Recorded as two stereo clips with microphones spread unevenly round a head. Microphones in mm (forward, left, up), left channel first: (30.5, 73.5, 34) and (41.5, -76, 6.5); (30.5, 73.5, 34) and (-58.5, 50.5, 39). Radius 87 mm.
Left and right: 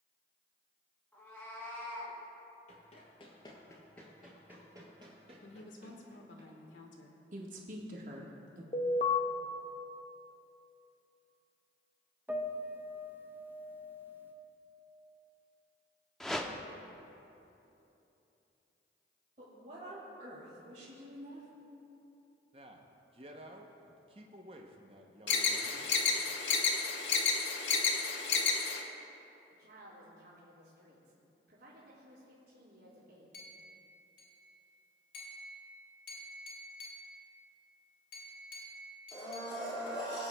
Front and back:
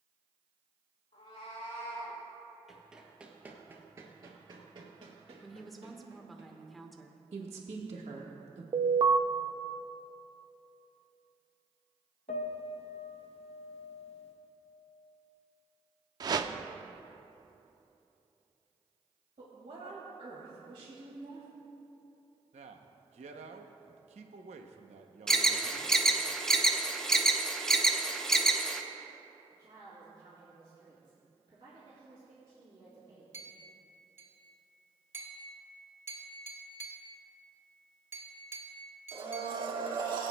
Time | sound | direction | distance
1.1 | a cat meowing | 15° left | 3 m
2.7 | running footsteps | 110° left | 1.9 m
5.4 | a woman speaking | 105° left | 1.4 m
7.3 | a woman speaking | 130° right | 1.4 m
8.7 | an alarm | 155° left | 0.7 m
12.3 | a piano | 5° right | 0.8 m
16.2 | a whoosh | 165° right | 0.5 m
19.4 | a woman speaking | 130° right | 1.9 m
22.5 | a man speaking | 145° right | 0.7 m
25.3 | an alarm | 100° left | 1.0 m
29.5 | a woman speaking | 105° right | 3 m
33.3 | a clink | 135° left | 2.5 m
39.1 | a blender | 160° left | 1.9 m